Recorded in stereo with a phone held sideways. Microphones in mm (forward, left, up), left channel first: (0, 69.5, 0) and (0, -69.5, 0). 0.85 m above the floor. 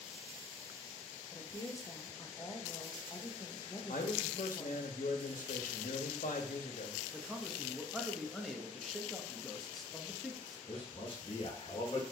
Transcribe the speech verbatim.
Refuse that on all world, everything. I was the first man of your administration nearly five years ago. The congressmen were utterly unable to shake off the ghosts of the figures. This must be a hell of a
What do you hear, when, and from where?
1.3 s a woman speaking: 25° left (ahead or behind), 0.7 m
3.9 s a man speaking: 70° left (ahead or behind), 0.9 m
7.1 s a man speaking: centre (ahead or behind), 1.0 m
10.7 s a man speaking: 40° left (ahead or behind), 1.3 m